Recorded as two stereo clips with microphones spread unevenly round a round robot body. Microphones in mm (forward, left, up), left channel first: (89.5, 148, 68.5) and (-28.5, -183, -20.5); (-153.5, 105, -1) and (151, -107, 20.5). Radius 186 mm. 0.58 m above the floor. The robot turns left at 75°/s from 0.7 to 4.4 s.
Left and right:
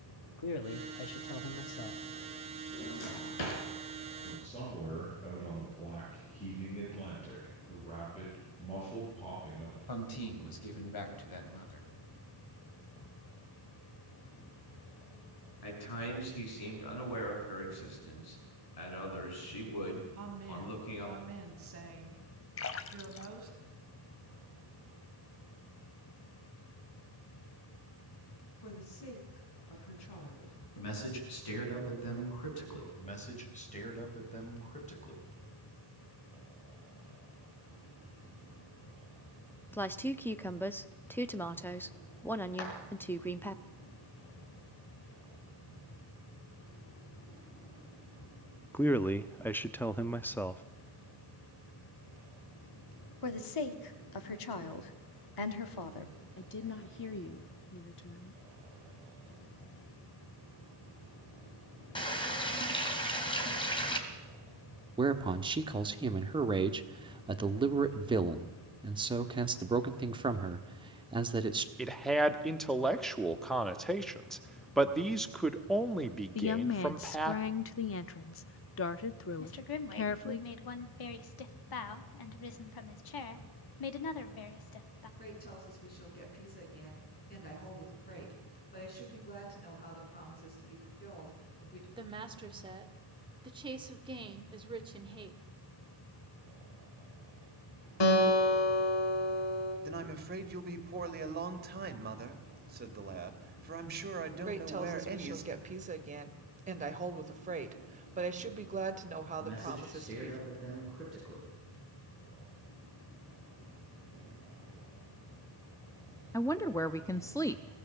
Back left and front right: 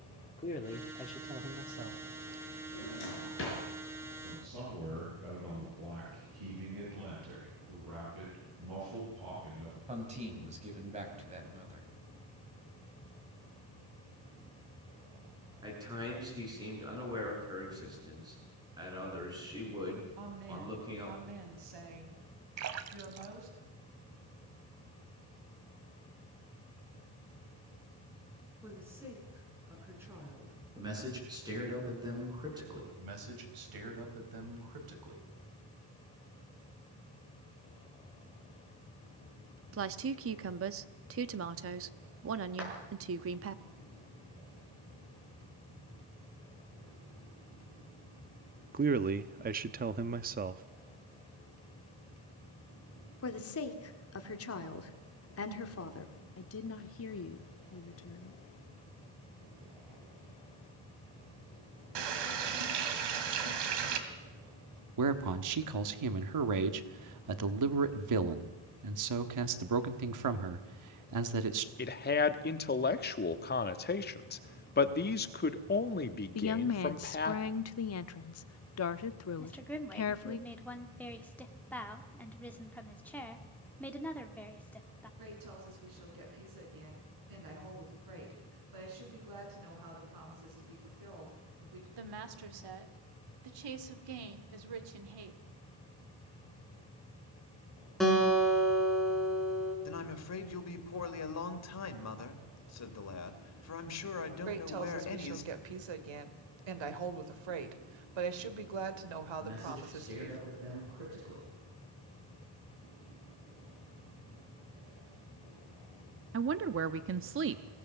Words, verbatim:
Clearly, I should tell him myself. Somewhere out on the black, heaving Atlantic, the rapid, muffled popping of Fantine was given back to that mother. At times he seemed unaware of her existence, at others she would, Amen. on looking up, Amen, saying, "You're opposed?" For the sake of her child. The message stared up at them cryptically. The message stared up at them cryptically. Slice two cucumbers, two tomatoes, one onion, and two green peppers. Clearly, I should tell him myself. For the sake of her child and her father. I did not hear you, he returned. Whereupon she calls him in her rage a deliberate villain, and so casts the broken thing from her, as that it, it had intellectual connotations, but these could only be gained from The young man sprang to the entrance, darted through Mister it, Grimway, carefully who had made one very stiff bow and risen from his chair, made another very stiff bow. Freight tells us we shall get pizza again, and I hold with the freight, but I should be glad to know how the promise is to be fulfilled. If we... The master said, "The chase of game is rich in hate." Then I'm afraid you'll be poorly a long time, Mother, said the lad, for I'm sure I don't freight know where any... Freight tells us we shall get pizza again, and I hold with the freight, but I should be glad to know how the promise is to be fulfilled. I wonder where we can sleep.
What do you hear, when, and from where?
0.4 s a man speaking: 85° left, 1.4 m; by 2.0 s 15° right, 1.4 m
2.7 s a drawer: 140° left, 5.5 m; by 3.6 s 70° left, 5.5 m
4.2 s a man speaking: 10° left, 10 m; by 9.8 s straight ahead, 10 m
9.9 s a man speaking: 40° left, 4.5 m
15.6 s a man speaking: 45° left, 8 m
20.2 s a woman speaking: 65° right, 5 m
22.6 s a splash: 20° left, 1.2 m
28.6 s a woman speaking: 50° left, 5.5 m
30.8 s a man speaking: 45° left, 7.5 m
33.0 s a man speaking: 5° right, 4.5 m
39.7 s a woman speaking: 35° right, 0.8 m
42.6 s a clap: 50° left, 6 m
48.7 s a man speaking: 50° right, 0.7 m
53.2 s a woman speaking: 105° left, 1.7 m
56.4 s a woman speaking: 130° left, 1.0 m
62.0 s a running tap: 10° right, 2.5 m
65.0 s a man speaking: 55° right, 1.4 m
71.8 s a man speaking: straight behind, 1.1 m
76.3 s a woman speaking: 125° left, 0.8 m
79.4 s a woman speaking: 65° left, 1.7 m
85.2 s a woman speaking: 5° left, 8 m
92.0 s a woman speaking: 45° right, 2 m
98.0 s a guitar: 55° left, 4 m
99.8 s a man speaking: 170° right, 1.9 m
104.5 s a woman speaking: 45° right, 2 m
109.4 s a man speaking: 25° right, 7 m
116.3 s a woman speaking: 30° right, 0.6 m